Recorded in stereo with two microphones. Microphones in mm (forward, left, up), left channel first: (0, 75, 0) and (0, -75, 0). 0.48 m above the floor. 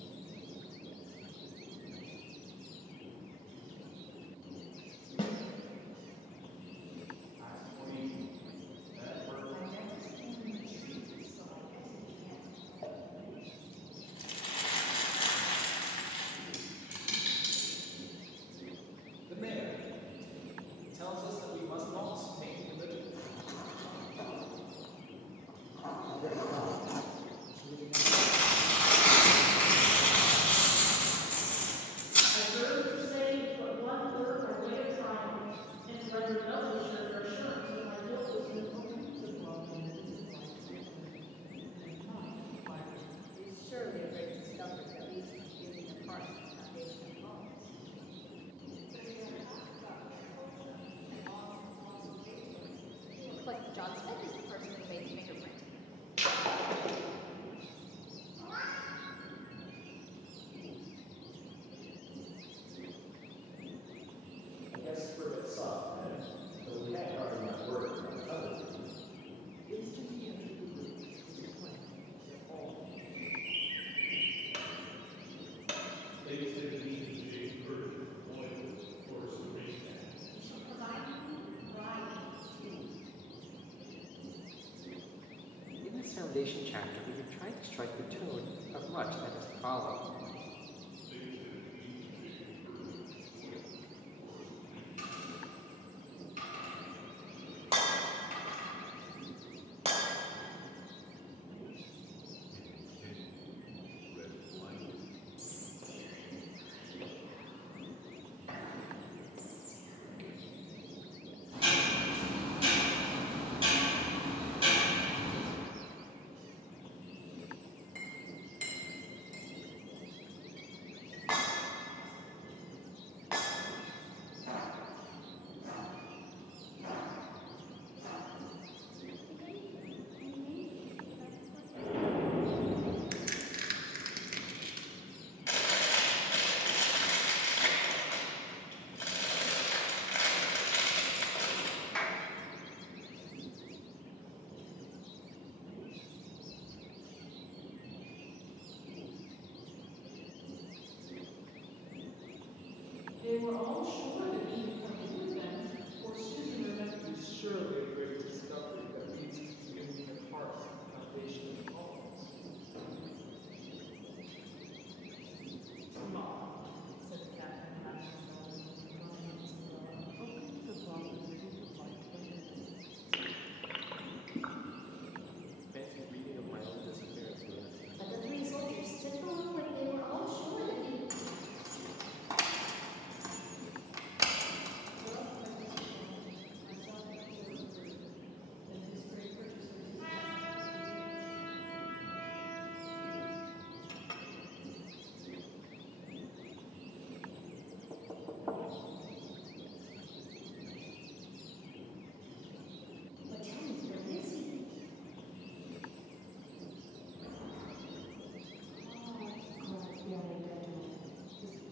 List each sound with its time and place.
5.2 s a snare drum: 35° left (ahead or behind), 1.0 m
7.4 s a man speaking: 35° right (ahead or behind), 2.5 m
9.5 s a woman speaking: 60° right (ahead or behind), 2 m
12.8 s crumpling: 35° left (ahead or behind), 0.7 m
16.5 s a dropped coin: 15° right (ahead or behind), 1.7 m
19.3 s a man speaking: 30° right (ahead or behind), 1.6 m
23.1 s a zipper: 20° left (ahead or behind), 0.5 m
26.1 s a man speaking: 20° left (ahead or behind), 1.1 m
27.9 s tearing paper: 10° left (ahead or behind), 1.2 m
32.3 s a woman speaking: 55° right (ahead or behind), 2.5 m
38.7 s a woman speaking: 10° right (ahead or behind), 1.4 m
43.3 s a woman speaking: 15° left (ahead or behind), 1.0 m
48.9 s a woman speaking: 50° right (ahead or behind), 2 m
53.5 s a woman speaking: 30° left (ahead or behind), 0.8 m
56.2 s breaking glass: 50° right (ahead or behind), 0.9 m
58.4 s a cat meowing: centre (ahead or behind), 2.5 m
64.7 s a man speaking: 5° right (ahead or behind), 1.8 m
69.6 s a woman speaking: 15° left (ahead or behind), 1.0 m
73.0 s a bird: 30° left (ahead or behind), 0.7 m
74.5 s a clunk: 50° right (ahead or behind), 1.0 m
76.2 s a man speaking: 45° right (ahead or behind), 2 m
80.3 s a woman speaking: 55° right (ahead or behind), 2.5 m
85.8 s a man speaking: 10° left (ahead or behind), 0.7 m
91.1 s a man speaking: 65° right (ahead or behind), 2.5 m
95.0 s a dropped coin: 60° right (ahead or behind), 2 m
97.7 s breaking glass: 40° right (ahead or behind), 1.0 m
102.5 s a man speaking: 15° left (ahead or behind), 0.9 m
105.4 s whispering: 50° right (ahead or behind), 1.5 m
111.5 s ticking: 40° right (ahead or behind), 2.5 m
118.0 s a clink: 60° right (ahead or behind), 1.5 m
121.3 s breaking glass: 5° right (ahead or behind), 2.5 m
124.4 s footsteps: 70° right (ahead or behind), 1.5 m; by 128.2 s 80° right, 4.5 m
129.2 s a woman speaking: 15° right (ahead or behind), 1.2 m
131.7 s an explosion: 45° right (ahead or behind), 1.8 m
133.1 s a crack: 85° right, 0.6 m
135.5 s chewing: 20° left (ahead or behind), 1.2 m
141.9 s a clap: 5° left (ahead or behind), 0.6 m
146.5 s a bird: 15° right (ahead or behind), 1.1 m
153.2 s a woman speaking: 45° right (ahead or behind), 3 m
157.0 s a woman speaking: 45° right (ahead or behind), 1.0 m
162.7 s a cupboard door: 65° right (ahead or behind), 2 m
165.9 s a woman speaking: 50° right (ahead or behind), 1.7 m
170.2 s a woman speaking: 20° right (ahead or behind), 0.7 m
173.1 s a gasp: 5° right (ahead or behind), 0.5 m
175.7 s a man speaking: 15° left (ahead or behind), 0.8 m
178.0 s a woman speaking: 25° left (ahead or behind), 0.8 m
179.7 s a woman speaking: 30° right (ahead or behind), 2.5 m
181.1 s keys jangling: 25° right (ahead or behind), 0.6 m
185.0 s a woman speaking: 60° right (ahead or behind), 1.3 m
190.0 s a trumpet: 65° right (ahead or behind), 1.9 m
193.9 s a clink: 25° left (ahead or behind), 0.5 m
197.7 s knocking: 15° right (ahead or behind), 0.6 m
203.3 s a woman speaking: 60° right (ahead or behind), 2.5 m
207.2 s a thud: 75° right (ahead or behind), 2.5 m
208.7 s a woman speaking: 5° left (ahead or behind), 1.8 m